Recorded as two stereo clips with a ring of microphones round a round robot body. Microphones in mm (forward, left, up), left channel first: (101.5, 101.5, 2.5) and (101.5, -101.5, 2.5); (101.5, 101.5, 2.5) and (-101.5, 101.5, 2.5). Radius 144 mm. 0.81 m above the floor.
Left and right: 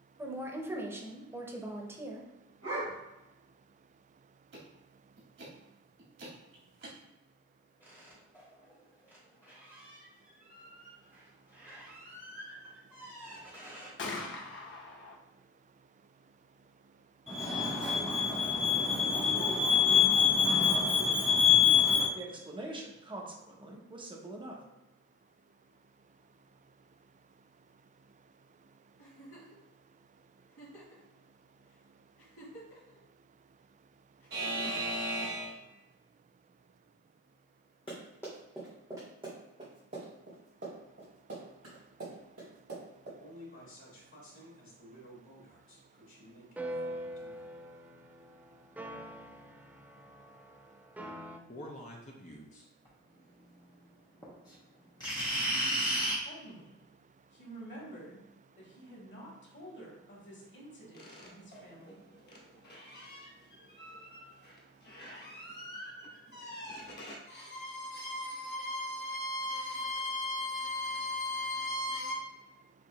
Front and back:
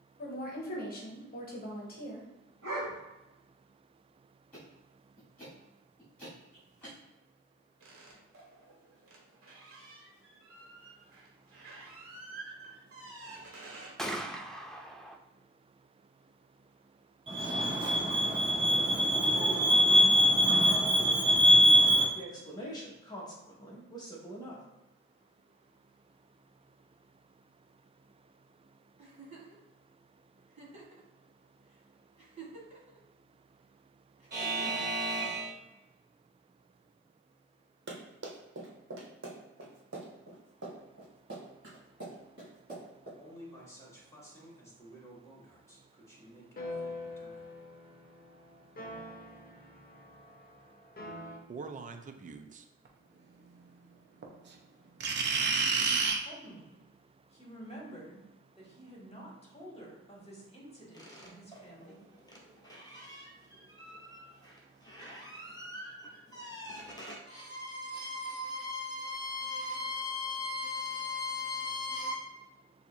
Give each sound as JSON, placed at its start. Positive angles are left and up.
{"t": 0.2, "sound": "a woman speaking", "azimuth_deg": -15, "distance_m": 1.0}
{"t": 2.6, "sound": "a dog barking", "azimuth_deg": -140, "distance_m": 1.5}
{"t": 4.5, "sound": "ticking", "azimuth_deg": -85, "distance_m": 2.0}
{"t": 7.8, "sound": "a squeak", "azimuth_deg": 175, "distance_m": 1.3}
{"t": 14.0, "sound": "a gunshot", "azimuth_deg": 85, "distance_m": 0.6}
{"t": 17.3, "sound": "a fire alarm", "azimuth_deg": 155, "distance_m": 1.6}
{"t": 22.1, "sound": "a woman speaking", "azimuth_deg": -50, "distance_m": 0.8}
{"t": 29.0, "sound": "a giggle", "azimuth_deg": 125, "distance_m": 1.6}
{"t": 34.3, "sound": "a buzzer", "azimuth_deg": -130, "distance_m": 1.4}
{"t": 37.9, "sound": "running footsteps", "azimuth_deg": 160, "distance_m": 1.5}
{"t": 43.2, "sound": "a man speaking", "azimuth_deg": 75, "distance_m": 2.5}
{"t": 46.6, "sound": "a piano", "azimuth_deg": -10, "distance_m": 0.6}
{"t": 51.5, "sound": "a man speaking", "azimuth_deg": 140, "distance_m": 0.5}
{"t": 52.9, "sound": "writing", "azimuth_deg": 160, "distance_m": 0.7}
{"t": 56.2, "sound": "a woman speaking", "azimuth_deg": 60, "distance_m": 1.7}
{"t": 60.9, "sound": "a squeak", "azimuth_deg": 70, "distance_m": 1.4}
{"t": 67.3, "sound": "a violin", "azimuth_deg": 60, "distance_m": 2.5}